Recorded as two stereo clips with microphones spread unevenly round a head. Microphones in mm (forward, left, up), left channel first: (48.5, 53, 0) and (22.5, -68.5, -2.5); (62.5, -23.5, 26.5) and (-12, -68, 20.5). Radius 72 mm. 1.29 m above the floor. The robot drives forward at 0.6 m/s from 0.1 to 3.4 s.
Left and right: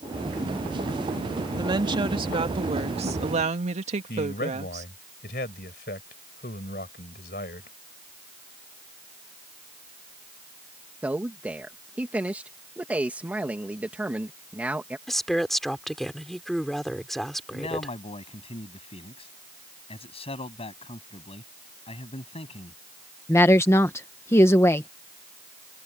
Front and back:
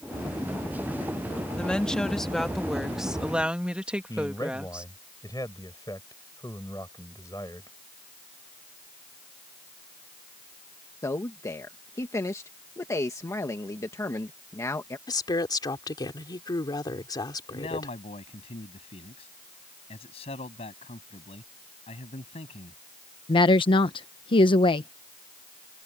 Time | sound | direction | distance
1.6 | a woman speaking | 45° right | ?
4.1 | a man speaking | 100° left | ?
11.0 | a man speaking | 25° right | ?
15.1 | a woman speaking | 10° right | ?
17.5 | a man speaking | 35° left | ?
23.3 | a woman speaking | 10° left | ?